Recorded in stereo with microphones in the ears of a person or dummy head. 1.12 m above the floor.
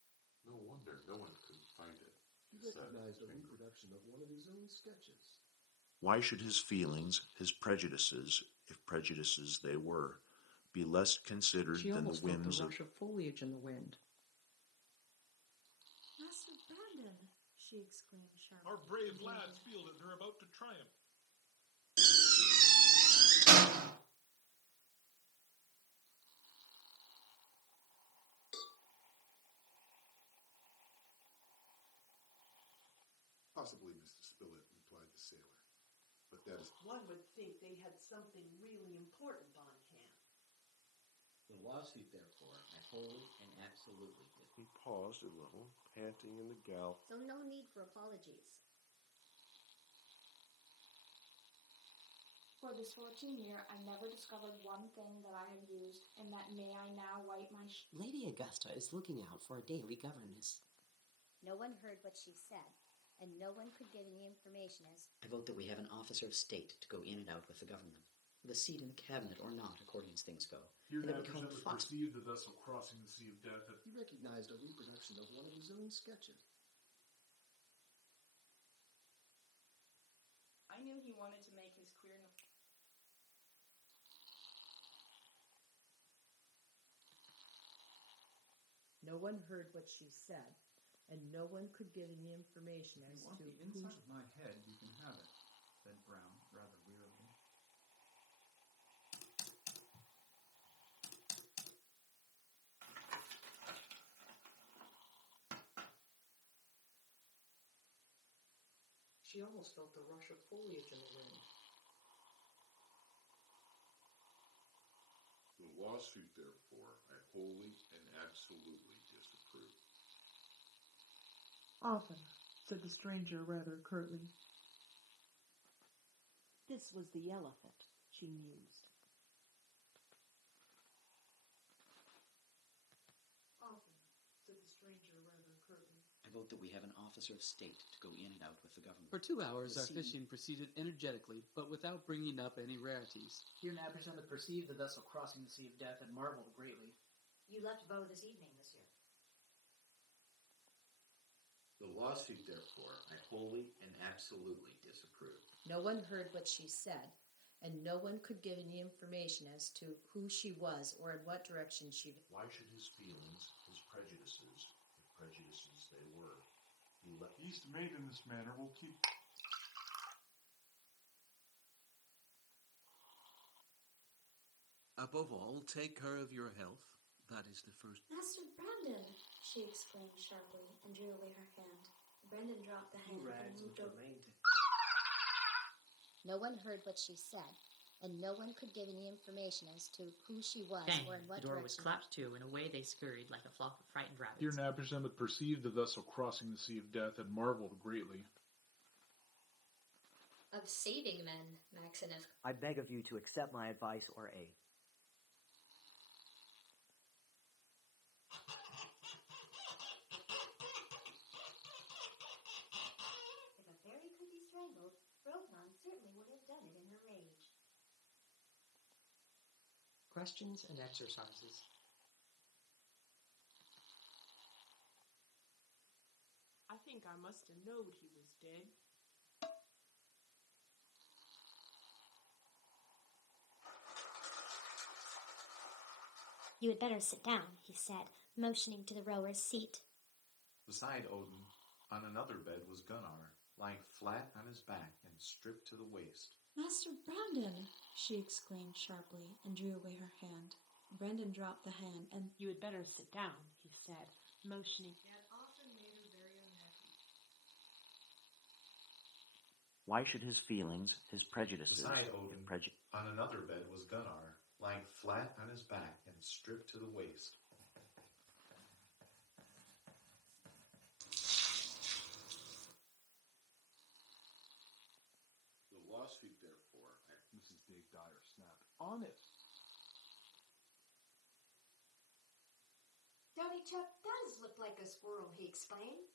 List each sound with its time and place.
0.4 s a man speaking: 55° left (ahead or behind), 4.5 m; by 3.5 s 15° left (ahead or behind), 2 m
2.5 s a man speaking: 75° right (ahead or behind), 1.3 m
6.0 s a man speaking: 60° left (ahead or behind), 0.7 m
11.7 s a woman speaking: 50° left (ahead or behind), 0.8 m
16.2 s a woman speaking: 70° right (ahead or behind), 1.1 m
18.6 s a man speaking: 75° left (ahead or behind), 1.8 m
22.0 s a door slam: 40° right (ahead or behind), 1.5 m
28.5 s a cowbell: 60° left (ahead or behind), 1.2 m
33.5 s a man speaking: 80° left, 2 m
36.8 s a woman speaking: 85° left, 5.5 m
41.5 s a man speaking: 60° right (ahead or behind), 1.5 m
44.6 s a man speaking: 35° left (ahead or behind), 0.8 m
47.0 s a woman speaking: 60° right (ahead or behind), 0.8 m
52.6 s a woman speaking: 35° right (ahead or behind), 1.9 m
57.9 s a woman speaking: 20° right (ahead or behind), 0.8 m
61.4 s a woman speaking: 40° left (ahead or behind), 1.1 m
65.2 s a man speaking: 50° left (ahead or behind), 1.6 m
70.9 s a man speaking: 85° left, 4.5 m
73.8 s a man speaking: 65° right (ahead or behind), 1.9 m
80.7 s a woman speaking: 50° left (ahead or behind), 3 m
82.4 s a finger snap: 85° right, 1.9 m
89.0 s a woman speaking: 40° right (ahead or behind), 1.0 m
93.0 s a man speaking: 65° right (ahead or behind), 1.8 m
99.1 s typing on a keyboard: 65° left (ahead or behind), 2 m
102.8 s tapping: 65° right (ahead or behind), 2 m
109.2 s a woman speaking: 55° left (ahead or behind), 6 m
115.6 s a man speaking: 70° right (ahead or behind), 3 m
121.8 s a woman speaking: 20° right (ahead or behind), 1.2 m
126.7 s a woman speaking: 45° right (ahead or behind), 0.5 m
133.6 s a woman speaking: 55° left (ahead or behind), 4 m
136.2 s a man speaking: 65° left (ahead or behind), 1.5 m
139.1 s a man speaking: 25° left (ahead or behind), 0.6 m
143.6 s a man speaking: 30° right (ahead or behind), 1.5 m
147.5 s a woman speaking: 75° left (ahead or behind), 5.5 m
151.8 s a man speaking: 80° right, 3 m
155.7 s a woman speaking: 40° right (ahead or behind), 1.3 m
162.3 s a man speaking: 80° left, 5 m
167.4 s a man speaking: 20° left (ahead or behind), 2.5 m
169.0 s a clink: 10° right (ahead or behind), 1.0 m
175.0 s a man speaking: 80° right, 0.6 m
178.1 s a woman speaking: 65° right (ahead or behind), 4 m
182.9 s a man speaking: 55° right (ahead or behind), 2 m
184.4 s laughter: 10° right (ahead or behind), 1.7 m
186.2 s a woman speaking: 15° right (ahead or behind), 0.8 m
190.9 s a man speaking: 55° right (ahead or behind), 0.7 m
194.4 s a man speaking: 5° left (ahead or behind), 0.7 m
200.5 s a woman speaking: 45° right (ahead or behind), 2.5 m
202.4 s a man speaking: 5° left (ahead or behind), 0.6 m
208.3 s a squeak: 80° left, 6 m
213.6 s a woman speaking: 80° left, 5.5 m
220.1 s a man speaking: 65° left (ahead or behind), 1.1 m
226.7 s a woman speaking: 65° left (ahead or behind), 1.5 m
229.4 s dishes clattering: 45° left (ahead or behind), 0.9 m
233.6 s crushing: 85° left, 5.5 m
236.6 s a woman speaking: 30° left (ahead or behind), 1.0 m
240.7 s a man speaking: 50° left (ahead or behind), 2.5 m
246.6 s a woman speaking: 25° right (ahead or behind), 1.2 m
252.4 s a woman speaking: centre (ahead or behind), 1.0 m
255.0 s a woman speaking: 55° right (ahead or behind), 3.5 m
259.9 s a man speaking: centre (ahead or behind), 0.6 m
261.7 s a man speaking: 70° left (ahead or behind), 5.5 m
267.5 s writing: 85° right, 3.5 m
271.0 s a splash: 50° right (ahead or behind), 2.5 m
275.7 s a man speaking: 65° right (ahead or behind), 3 m
277.3 s a man speaking: 20° left (ahead or behind), 0.8 m
283.4 s a woman speaking: 50° left (ahead or behind), 4.5 m